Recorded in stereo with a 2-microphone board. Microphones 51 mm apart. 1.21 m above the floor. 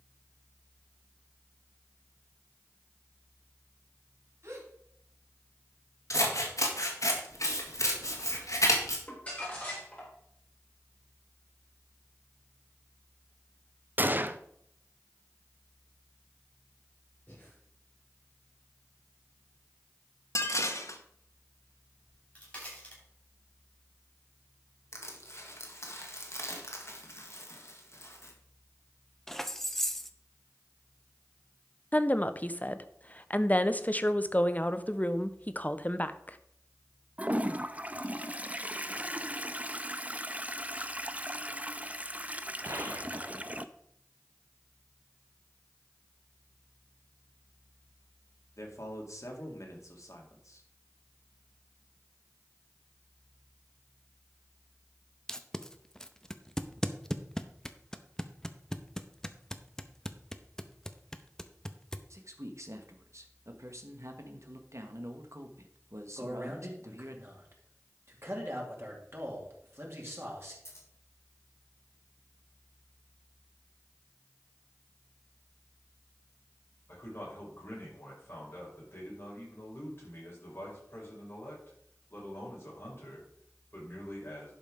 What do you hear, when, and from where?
4.4 s a gasp: 65° right (ahead or behind), 3 m
6.1 s scissors: 80° left, 2.0 m
9.1 s crumpling: 25° left (ahead or behind), 4 m
14.0 s a gunshot: 35° right (ahead or behind), 0.5 m
17.3 s breathing: 35° left (ahead or behind), 4.5 m
20.4 s dishes clattering: 70° left (ahead or behind), 1.1 m
22.0 s a crack: 25° left (ahead or behind), 6 m
24.9 s crushing: 55° left (ahead or behind), 1.9 m
29.3 s keys jangling: 5° left (ahead or behind), 0.6 m
31.9 s a woman speaking: 30° left (ahead or behind), 0.7 m
37.2 s a toilet flushing: 25° right (ahead or behind), 0.5 m
42.6 s a gunshot: 65° right (ahead or behind), 1.5 m
48.6 s a man speaking: 75° left (ahead or behind), 2 m
55.3 s tape being pulled: 10° left (ahead or behind), 0.6 m
62.1 s a man speaking: 65° right (ahead or behind), 1.3 m
66.2 s a man speaking: 50° right (ahead or behind), 2.5 m
70.7 s scissors: 50° left (ahead or behind), 4 m
76.9 s a man speaking: 45° left (ahead or behind), 6 m